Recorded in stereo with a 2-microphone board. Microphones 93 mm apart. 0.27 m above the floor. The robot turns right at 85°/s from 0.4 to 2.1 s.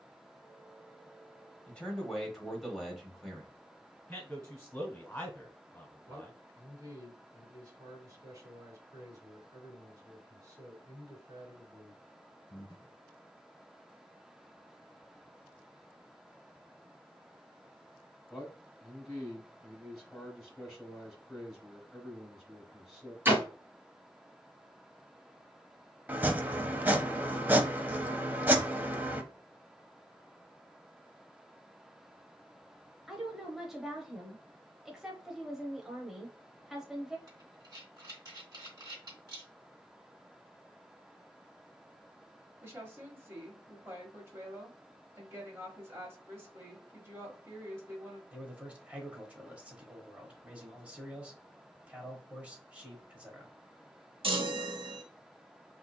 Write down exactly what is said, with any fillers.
and turned away toward the ledge and clearing. Can't go too slowly either, Mom Nope, replied. indeed. It is hard to specialize praise where everyone is working so indefatigably. Mhm. But indeed, it is hard to specialize praise where everyone is working so. I don't know much about him, except that he was in the army, has been very We shall soon see, replied Corchuelo, and getting off his ass briskly, he drew out furiously one of They were the first agriculturalists of the Old World, raising all the cereals, cattle, horse, sheep, et cetera.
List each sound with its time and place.
1.7 s a man speaking: 15° left (ahead or behind), 1.1 m; by 3.5 s centre (ahead or behind), 1.1 m
4.1 s a man speaking: 10° left (ahead or behind), 1.6 m
6.1 s a man speaking: 40° right (ahead or behind), 1.8 m
12.5 s breathing: 50° left (ahead or behind), 0.7 m
18.3 s a man speaking: 5° left (ahead or behind), 1.1 m
23.2 s a door slam: 25° right (ahead or behind), 1.6 m
26.1 s chopping: 20° right (ahead or behind), 0.5 m
33.1 s a woman speaking: 5° right (ahead or behind), 0.9 m
37.3 s breathing: 50° right (ahead or behind), 2 m
42.6 s a woman speaking: 25° right (ahead or behind), 1.3 m
48.3 s a man speaking: 15° right (ahead or behind), 1.0 m
54.2 s a chime: 70° right (ahead or behind), 0.6 m